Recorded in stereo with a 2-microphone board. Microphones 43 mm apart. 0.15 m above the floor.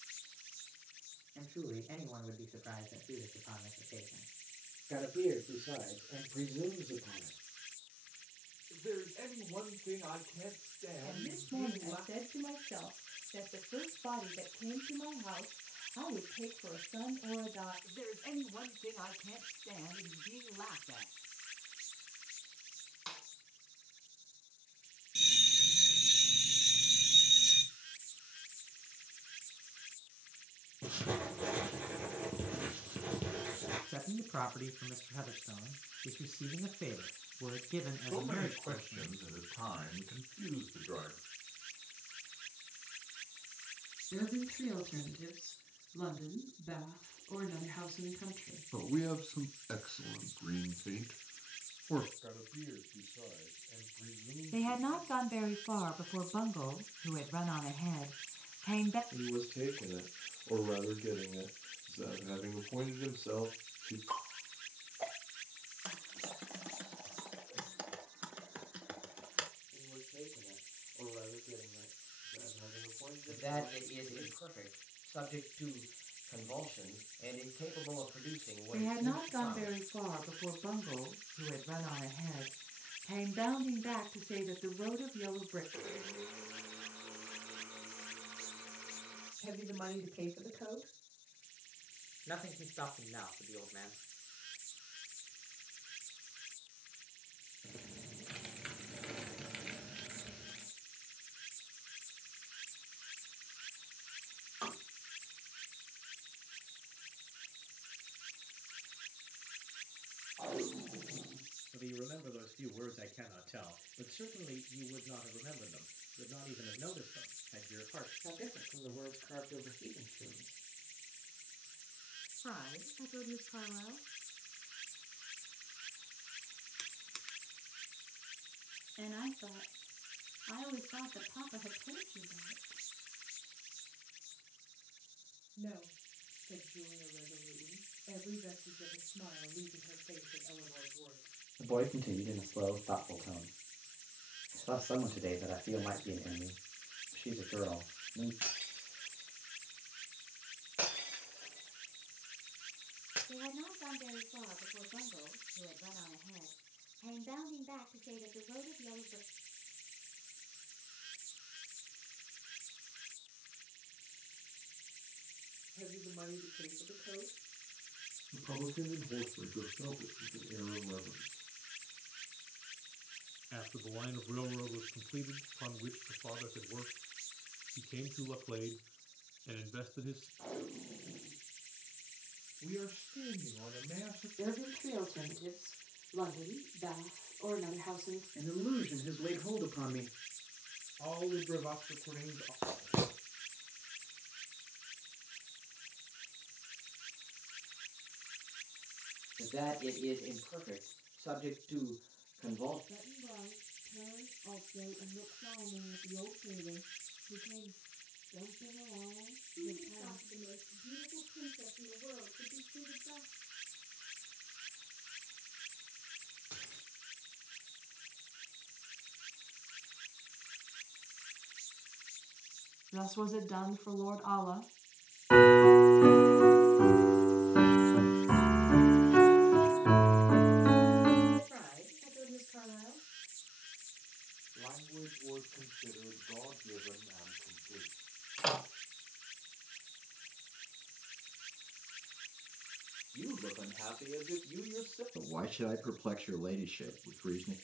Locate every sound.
1.4 s a man speaking: 60° right (ahead or behind), 3 m
4.9 s a man speaking: 55° right (ahead or behind), 4.5 m
8.7 s a man speaking: 65° right (ahead or behind), 4.5 m
11.0 s a woman speaking: 65° right (ahead or behind), 2.5 m
17.8 s a man speaking: 20° left (ahead or behind), 1.1 m
23.1 s a snare drum: 5° left (ahead or behind), 1.5 m
25.1 s a bell: 5° right (ahead or behind), 1.8 m
30.8 s writing: 50° right (ahead or behind), 3 m
33.9 s a man speaking: 20° right (ahead or behind), 1.1 m
38.1 s a man speaking: 60° right (ahead or behind), 6 m
44.1 s a woman speaking: 35° left (ahead or behind), 2.5 m
48.7 s a man speaking: 25° left (ahead or behind), 1.2 m
52.2 s a man speaking: 60° right (ahead or behind), 6 m
54.5 s a woman speaking: 20° left (ahead or behind), 1.1 m
59.1 s a man speaking: 40° right (ahead or behind), 3 m
64.1 s ticking: 50° right (ahead or behind), 7 m
65.8 s typing on a keyboard: 40° right (ahead or behind), 0.7 m
69.7 s a man speaking: 70° right (ahead or behind), 5 m
73.3 s a man speaking: 40° left (ahead or behind), 2 m
78.7 s a woman speaking: 35° right (ahead or behind), 2 m
85.7 s a blender: 60° right (ahead or behind), 3 m
89.4 s a woman speaking: 45° right (ahead or behind), 4.5 m
92.3 s a man speaking: 55° left (ahead or behind), 1.7 m
97.6 s typing on a keyboard: 10° right (ahead or behind), 1.1 m
104.6 s tapping: 35° right (ahead or behind), 3.5 m
110.4 s tape being pulled: 65° right (ahead or behind), 6.5 m
111.7 s a man speaking: 30° right (ahead or behind), 2.0 m
118.2 s a man speaking: 25° left (ahead or behind), 3.5 m
122.4 s a woman speaking: 35° left (ahead or behind), 1.6 m
126.8 s crushing: 5° left (ahead or behind), 0.6 m
129.0 s a woman speaking: 55° right (ahead or behind), 2.5 m
135.6 s a woman speaking: 5° right (ahead or behind), 4 m
141.6 s a man speaking: 70° right (ahead or behind), 3 m
148.4 s breaking glass: 65° right (ahead or behind), 5.5 m
153.3 s a woman speaking: 45° right (ahead or behind), 3 m
165.7 s a woman speaking: 60° right (ahead or behind), 3.5 m
168.3 s a man speaking: 45° right (ahead or behind), 2.5 m
173.5 s a man speaking: 20° right (ahead or behind), 1.2 m
180.4 s tape being pulled: 35° left (ahead or behind), 2.5 m
182.6 s a man speaking: 65° right (ahead or behind), 3 m
184.4 s a woman speaking: 30° right (ahead or behind), 5 m
188.3 s a man speaking: 15° left (ahead or behind), 2.5 m
191.0 s a man speaking: 25° right (ahead or behind), 1.9 m
192.6 s writing: 75° right (ahead or behind), 0.8 m
199.4 s a man speaking: 60° right (ahead or behind), 2.5 m
202.9 s a woman speaking: 60° right (ahead or behind), 4 m
209.6 s a woman speaking: 45° right (ahead or behind), 2.5 m
216.5 s a dropped coin: 55° right (ahead or behind), 5.5 m
222.9 s a woman speaking: 20° left (ahead or behind), 1.2 m
225.3 s a piano: 35° left (ahead or behind), 0.6 m
231.5 s a woman speaking: 15° right (ahead or behind), 4 m
234.6 s a man speaking: 65° right (ahead or behind), 4 m
238.4 s a door slam: 15° left (ahead or behind), 1.6 m
243.1 s a man speaking: 45° right (ahead or behind), 3 m
245.2 s a man speaking: 30° right (ahead or behind), 1.5 m